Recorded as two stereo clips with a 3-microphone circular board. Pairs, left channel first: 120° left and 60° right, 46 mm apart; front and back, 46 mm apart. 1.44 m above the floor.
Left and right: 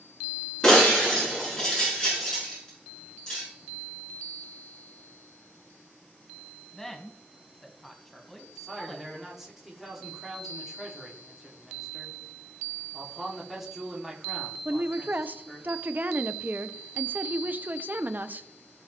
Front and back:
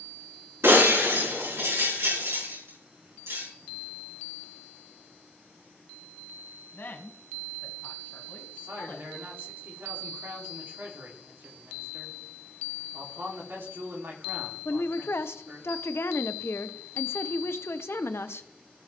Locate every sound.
0.6 s breaking glass: 165° right, 7 m
6.7 s a woman speaking: 35° left, 2.0 m
8.6 s a man speaking: 145° right, 3 m
14.7 s a woman speaking: 10° right, 0.9 m